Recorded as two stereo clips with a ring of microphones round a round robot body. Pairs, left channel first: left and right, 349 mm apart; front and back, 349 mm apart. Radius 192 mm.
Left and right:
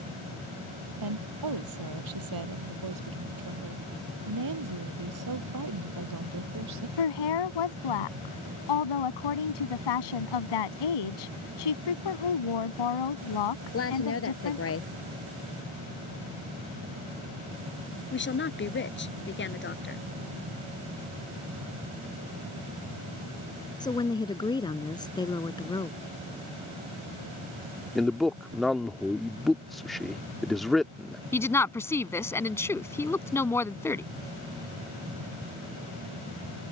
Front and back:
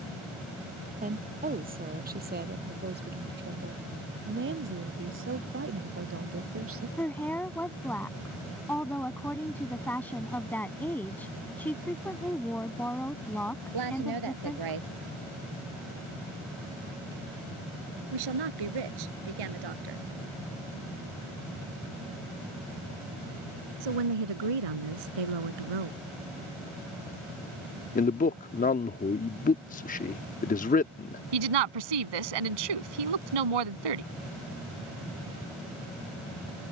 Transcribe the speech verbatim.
And "Oh, sir," she said, her voice beginning to tremble, "men will be so frightened if I don't wear piercings." Her hair was black, although according to the fashion of that age, she frequently wore borrowed locks. Glad to know that, said Grace. "We shall not be rich," began the doctor. So when they had agreed on this, they lowered the rope. In the book, Nan Hoi Butsushi, it is written. He did not perceive this, and in truth, he looked no more than thirty.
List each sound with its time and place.
1.0 s a woman speaking: 110° right; by 6.9 s 130° right
7.0 s a woman speaking: 85° left
13.7 s a woman speaking: 140° left
18.1 s a woman speaking: 150° left
23.8 s a woman speaking: 170° left
27.9 s a man speaking: straight ahead
31.3 s a woman speaking: 175° left